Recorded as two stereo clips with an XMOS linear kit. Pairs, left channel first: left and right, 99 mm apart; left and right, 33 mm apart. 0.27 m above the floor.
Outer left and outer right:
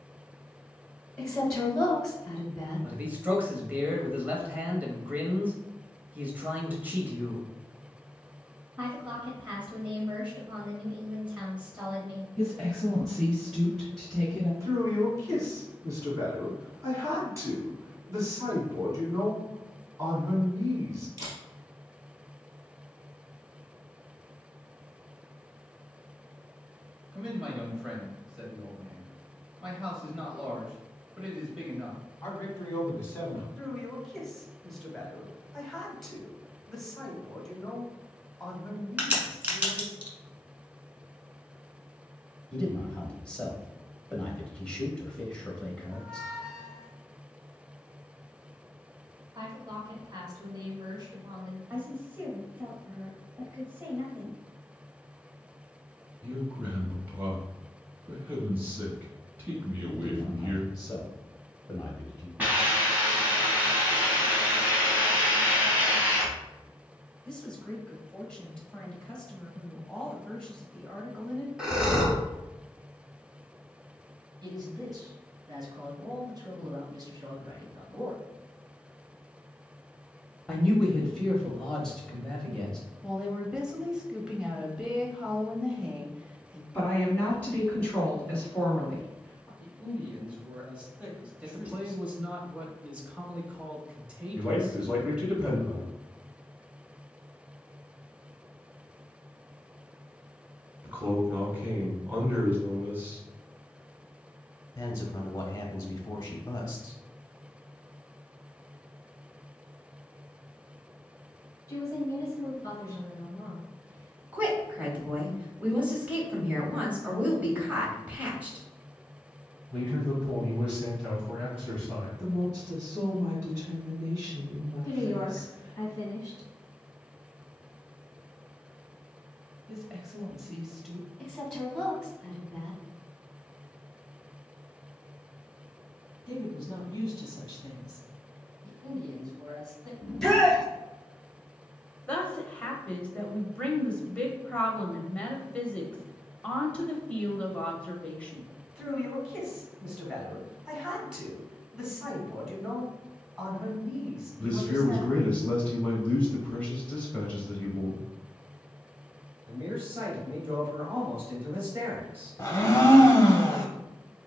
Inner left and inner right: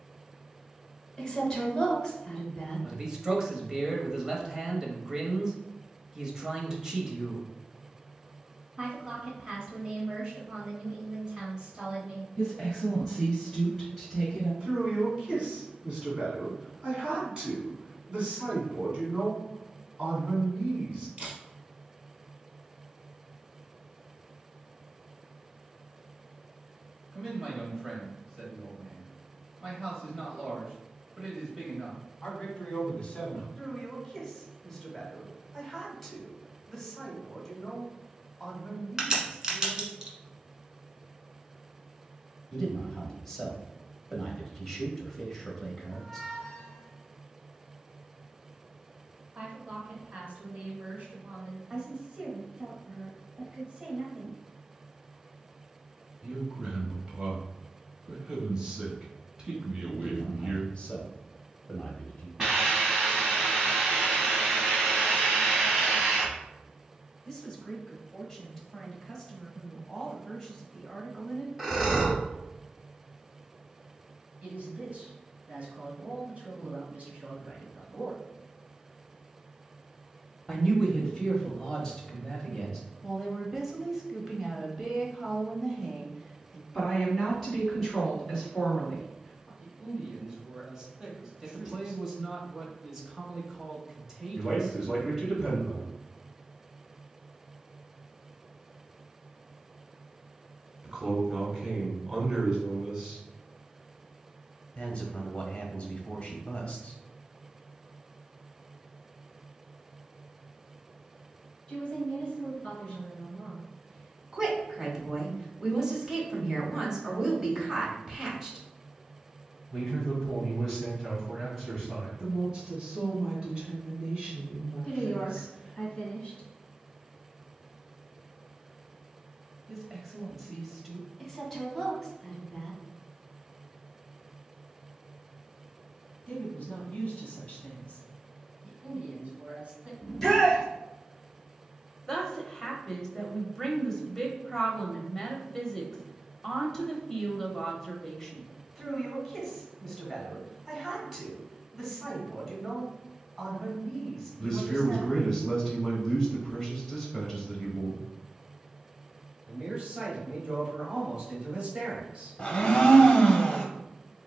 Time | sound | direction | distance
1.2 | a woman speaking | 10° left (ahead or behind) | 1.1 m
2.8 | a man speaking | 20° right (ahead or behind) | 0.9 m
8.8 | a woman speaking | 15° right (ahead or behind) | 1.2 m
12.4 | a woman speaking | centre (ahead or behind) | 1.8 m
14.6 | a man speaking | 35° right (ahead or behind) | 2.0 m
21.2 | a camera shutter | 40° right (ahead or behind) | 2.0 m
27.1 | a man speaking | 10° right (ahead or behind) | 1.0 m
32.2 | a man speaking | 25° left (ahead or behind) | 1.4 m
33.6 | a man speaking | 5° left (ahead or behind) | 1.2 m
39.0 | a crack | 15° right (ahead or behind) | 1.3 m
42.5 | a man speaking | 10° left (ahead or behind) | 1.1 m
45.9 | a squeak | 5° right (ahead or behind) | 1.8 m
49.4 | a woman speaking | 45° right (ahead or behind) | 1.5 m
51.7 | a woman speaking | 20° right (ahead or behind) | 1.1 m
56.2 | a man speaking | 20° right (ahead or behind) | 1.2 m
59.9 | a man speaking | 20° left (ahead or behind) | 1.1 m
62.4 | a hiss | 20° right (ahead or behind) | 1.6 m
67.2 | a woman speaking | 10° left (ahead or behind) | 1.6 m
71.6 | breathing | 5° right (ahead or behind) | 1.1 m
74.4 | a man speaking | 45° right (ahead or behind) | 1.9 m
80.5 | a man speaking | 5° left (ahead or behind) | 0.9 m
83.0 | a woman speaking | 10° right (ahead or behind) | 1.0 m
86.7 | a woman speaking | 15° left (ahead or behind) | 1.7 m
89.6 | a man speaking | 15° right (ahead or behind) | 1.2 m
91.4 | a man speaking | 15° right (ahead or behind) | 1.0 m
94.4 | a man speaking | 10° right (ahead or behind) | 1.7 m
100.8 | a man speaking | 20° right (ahead or behind) | 2.0 m
104.8 | a man speaking | 35° left (ahead or behind) | 1.2 m
111.7 | a woman speaking | 35° left (ahead or behind) | 1.7 m
114.3 | a woman speaking | 15° right (ahead or behind) | 1.4 m
119.7 | a man speaking | 5° right (ahead or behind) | 1.9 m
122.2 | a woman speaking | 15° right (ahead or behind) | 1.5 m
124.8 | a woman speaking | 30° left (ahead or behind) | 1.9 m
129.7 | a woman speaking | 5° right (ahead or behind) | 1.0 m
131.2 | a woman speaking | 5° right (ahead or behind) | 2.0 m
136.3 | a woman speaking | 35° left (ahead or behind) | 1.4 m
138.6 | a man speaking | 35° right (ahead or behind) | 1.5 m
140.0 | a shout | 5° left (ahead or behind) | 1.4 m
142.1 | a woman speaking | 15° left (ahead or behind) | 0.9 m
148.8 | a man speaking | 5° right (ahead or behind) | 1.8 m
154.4 | a man speaking | 15° left (ahead or behind) | 1.4 m
159.5 | a man speaking | 25° right (ahead or behind) | 1.3 m
162.4 | a blender | 25° left (ahead or behind) | 1.2 m